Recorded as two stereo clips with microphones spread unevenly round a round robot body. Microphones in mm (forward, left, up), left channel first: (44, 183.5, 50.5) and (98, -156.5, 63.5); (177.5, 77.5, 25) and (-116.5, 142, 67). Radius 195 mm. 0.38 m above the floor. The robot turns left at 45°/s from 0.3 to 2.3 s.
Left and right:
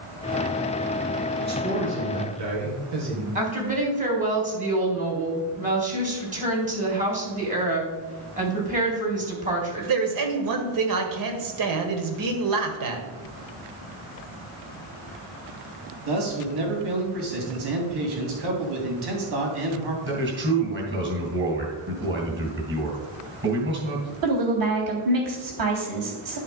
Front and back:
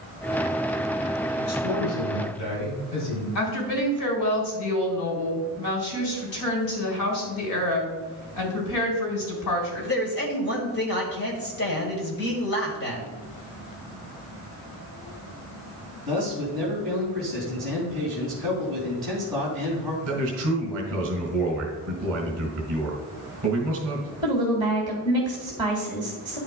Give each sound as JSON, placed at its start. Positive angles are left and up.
{"t": 1.4, "sound": "a man speaking", "azimuth_deg": -15, "distance_m": 5.0}
{"t": 3.4, "sound": "a woman speaking", "azimuth_deg": -10, "distance_m": 4.0}
{"t": 9.8, "sound": "a man speaking", "azimuth_deg": -60, "distance_m": 1.9}
{"t": 16.1, "sound": "a man speaking", "azimuth_deg": -100, "distance_m": 3.5}
{"t": 20.0, "sound": "a man speaking", "azimuth_deg": -140, "distance_m": 2.5}
{"t": 24.2, "sound": "a woman speaking", "azimuth_deg": -110, "distance_m": 3.0}